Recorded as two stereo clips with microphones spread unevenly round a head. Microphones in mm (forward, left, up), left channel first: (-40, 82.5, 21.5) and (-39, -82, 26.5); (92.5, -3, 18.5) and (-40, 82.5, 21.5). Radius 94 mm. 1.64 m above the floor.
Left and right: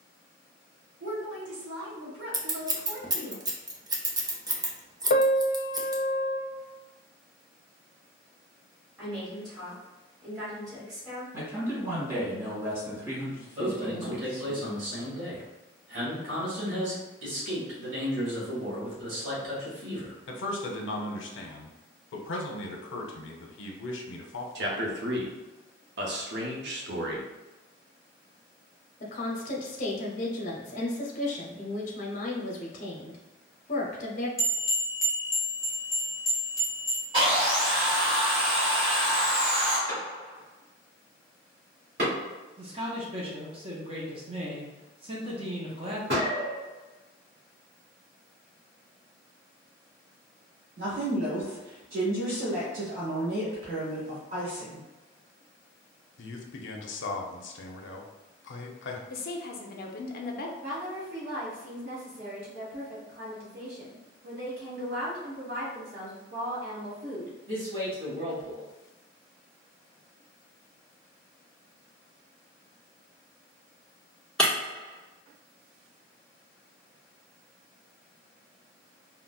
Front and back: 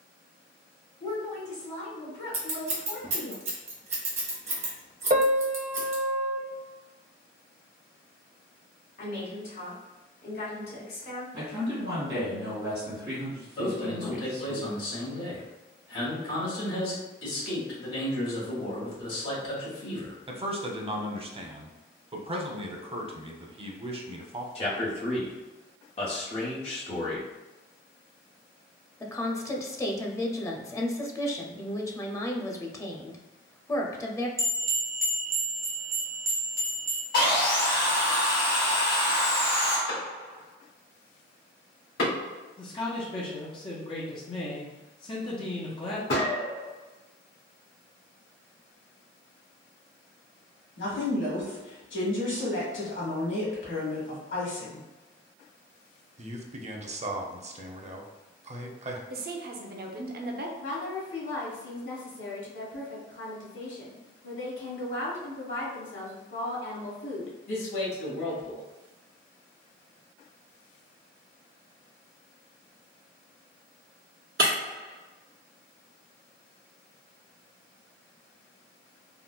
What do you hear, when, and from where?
1.0 s a woman speaking: 90° right, 1.3 m
2.3 s scissors: 155° right, 0.6 m
5.1 s a piano: 105° left, 0.7 m
9.0 s a woman speaking: 20° right, 2.0 m
11.3 s a man speaking: 170° right, 1.7 m
13.6 s a man speaking: 55° right, 1.8 m
20.3 s a man speaking: 90° left, 0.7 m
24.6 s a man speaking: 90° right, 0.7 m
29.0 s a woman speaking: 40° left, 0.5 m
34.4 s a bell: 130° left, 0.6 m
37.1 s sawing: 35° right, 1.6 m
39.9 s a clap: 45° right, 1.9 m
42.6 s a man speaking: 70° right, 0.6 m
46.1 s a gunshot: 55° right, 1.4 m
50.8 s a woman speaking: 40° right, 1.9 m
56.2 s a man speaking: 100° left, 0.6 m
59.1 s a woman speaking: 120° left, 0.6 m
60.6 s a woman speaking: 45° right, 1.4 m
67.5 s a man speaking: 25° right, 1.7 m
74.4 s breaking glass: 175° left, 1.3 m